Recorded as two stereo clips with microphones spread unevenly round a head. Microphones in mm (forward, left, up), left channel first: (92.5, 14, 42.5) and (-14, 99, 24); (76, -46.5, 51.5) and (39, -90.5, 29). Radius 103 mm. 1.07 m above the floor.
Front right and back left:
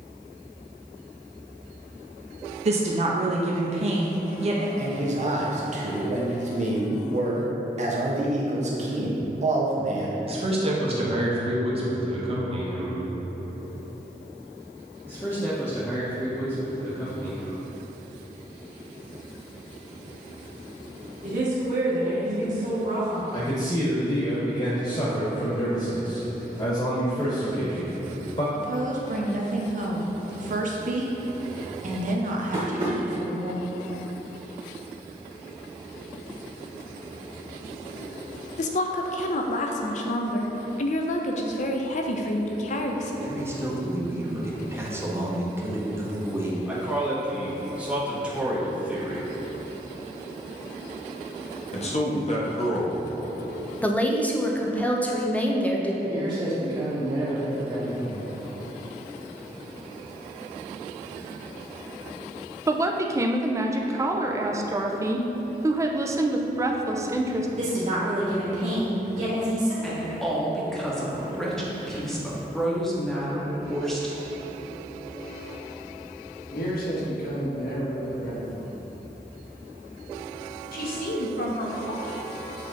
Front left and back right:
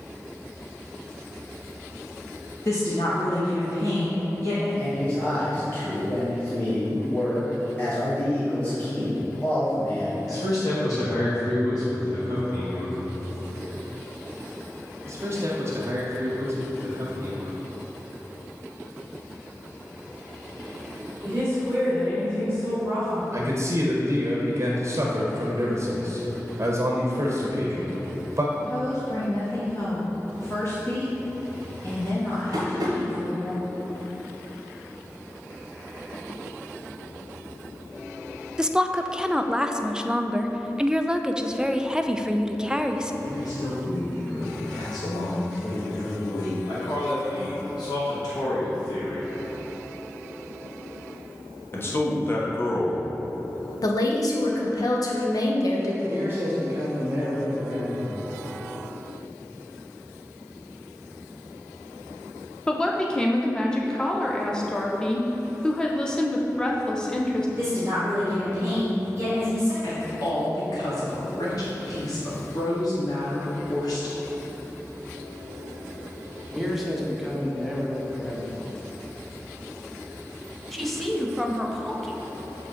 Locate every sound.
2.6 s a woman speaking: 110° left, 0.9 m
4.8 s a man speaking: 125° left, 1.3 m
10.3 s a man speaking: 100° left, 1.6 m
15.1 s a man speaking: 120° right, 0.7 m
21.2 s a woman speaking: 170° left, 1.8 m
23.3 s a man speaking: 105° right, 1.0 m
28.5 s a woman speaking: 120° left, 1.0 m
32.5 s tapping: 155° right, 1.2 m
38.6 s a woman speaking: 70° right, 0.5 m
43.2 s a man speaking: 70° left, 1.4 m
46.7 s a man speaking: 60° left, 1.4 m
51.7 s a man speaking: straight ahead, 1.2 m
53.8 s a woman speaking: 45° left, 1.0 m
56.0 s a man speaking: 165° right, 1.2 m
62.7 s a woman speaking: 155° left, 0.5 m
67.6 s a woman speaking: straight behind, 1.8 m
69.8 s a woman speaking: 50° left, 1.7 m
76.5 s a man speaking: 50° right, 1.4 m
80.7 s a woman speaking: 40° right, 1.0 m